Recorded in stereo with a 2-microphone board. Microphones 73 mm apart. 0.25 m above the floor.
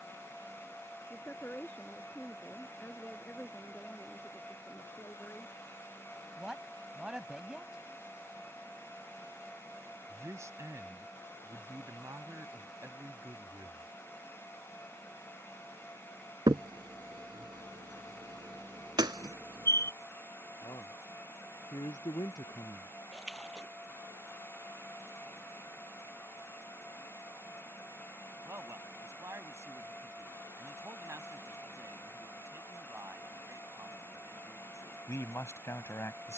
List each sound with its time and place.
1.1 s a woman speaking: 25° left (ahead or behind)
6.4 s a man speaking: 10° right (ahead or behind)
10.1 s a man speaking: 40° right (ahead or behind)
16.5 s a crack: 85° right
20.6 s a man speaking: 75° left (ahead or behind)
23.1 s a splash: 5° right (ahead or behind)
28.4 s a man speaking: 40° right (ahead or behind)
35.1 s a man speaking: 40° left (ahead or behind)